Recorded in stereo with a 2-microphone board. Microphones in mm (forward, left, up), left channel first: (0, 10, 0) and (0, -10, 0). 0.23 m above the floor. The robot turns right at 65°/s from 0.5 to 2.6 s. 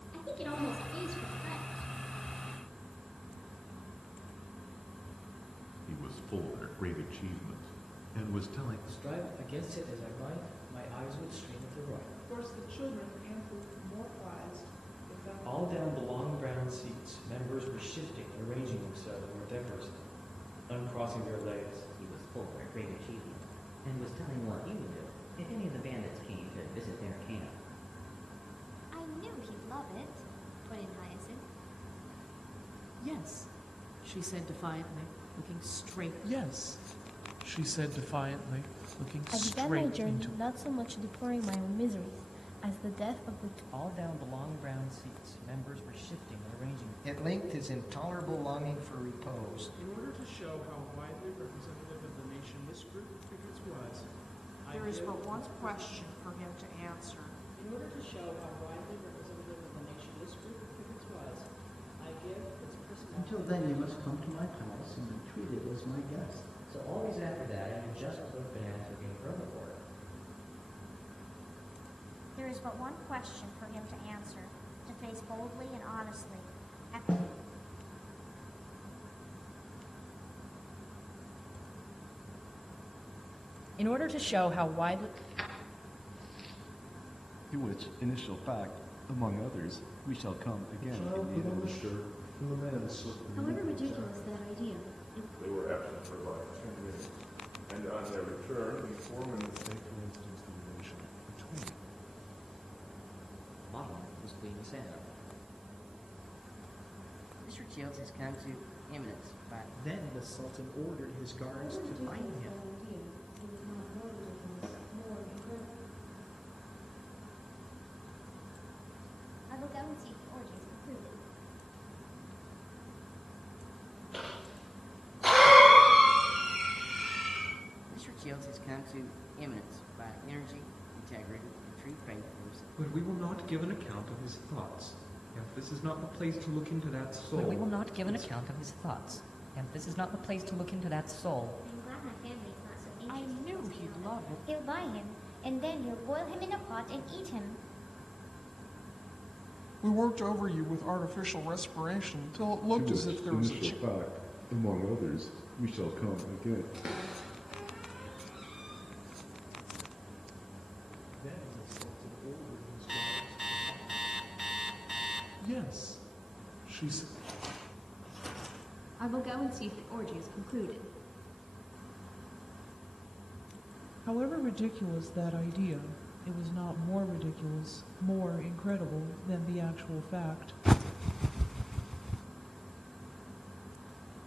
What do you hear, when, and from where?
0.1 s a woman speaking: 35° left, 5 m; by 1.7 s 110° left, 5 m
5.9 s a man speaking: 60° left (ahead or behind), 3 m
8.9 s a man speaking: 50° right (ahead or behind), 5.5 m
12.2 s a woman speaking: 65° left (ahead or behind), 6 m
15.4 s a man speaking: 45° right (ahead or behind), 7 m
22.0 s a man speaking: 20° left (ahead or behind), 5 m
28.9 s a woman speaking: 20° left (ahead or behind), 1.9 m
33.0 s a woman speaking: 35° right (ahead or behind), 1.9 m
36.2 s a woman speaking: 30° right (ahead or behind), 1.1 m
39.3 s a woman speaking: 20° right (ahead or behind), 1.0 m
43.7 s a man speaking: 20° right (ahead or behind), 1.1 m
47.0 s a man speaking: 30° right (ahead or behind), 2 m
49.8 s a woman speaking: 20° right (ahead or behind), 3.5 m
54.7 s a woman speaking: 20° left (ahead or behind), 2.5 m
57.6 s a woman speaking: 60° left (ahead or behind), 7.5 m
63.1 s a man speaking: 55° left (ahead or behind), 4 m
66.7 s a man speaking: 70° right (ahead or behind), 5.5 m
72.4 s a woman speaking: 45° right (ahead or behind), 1.4 m
77.1 s a snare drum: 70° left (ahead or behind), 3.5 m
83.8 s a woman speaking: 20° right (ahead or behind), 1.0 m
85.2 s keys jangling: 5° left (ahead or behind), 3 m
87.5 s a man speaking: 40° left (ahead or behind), 1.3 m
90.8 s a man speaking: 45° left (ahead or behind), 4 m
93.4 s a woman speaking: 40° left (ahead or behind), 2.5 m
95.4 s a man speaking: 75° right (ahead or behind), 8.5 m
99.7 s a man speaking: centre (ahead or behind), 1.4 m
103.6 s a man speaking: 40° left (ahead or behind), 3.5 m
107.4 s a man speaking: 50° right (ahead or behind), 1.8 m
109.8 s a man speaking: 15° right (ahead or behind), 3.5 m
111.5 s a woman speaking: 40° right (ahead or behind), 8 m
114.6 s a snare drum: 55° left (ahead or behind), 5.5 m
119.5 s a woman speaking: 25° right (ahead or behind), 1.8 m
124.1 s a cough: 10° right (ahead or behind), 6 m
127.9 s a man speaking: 15° left (ahead or behind), 1.7 m
132.8 s a man speaking: 70° right (ahead or behind), 3.5 m
137.3 s a man speaking: 20° left (ahead or behind), 1.2 m
141.6 s a woman speaking: 10° right (ahead or behind), 3.5 m
143.1 s a woman speaking: 35° right (ahead or behind), 1.6 m
144.5 s a woman speaking: 15° left (ahead or behind), 1.7 m
149.8 s a woman speaking: 30° left (ahead or behind), 1.1 m
152.8 s a man speaking: 75° right (ahead or behind), 3.5 m
156.7 s a cupboard door: 35° right (ahead or behind), 5 m
161.1 s a man speaking: 80° left, 7 m
162.9 s an alarm clock: 30° right (ahead or behind), 1.6 m
165.4 s a woman speaking: 60° right (ahead or behind), 3 m
167.2 s scissors: 15° left (ahead or behind), 4.5 m
169.0 s a woman speaking: 45° right (ahead or behind), 2 m
174.1 s a woman speaking: 20° left (ahead or behind), 1.0 m
180.7 s a bird: 30° left (ahead or behind), 0.6 m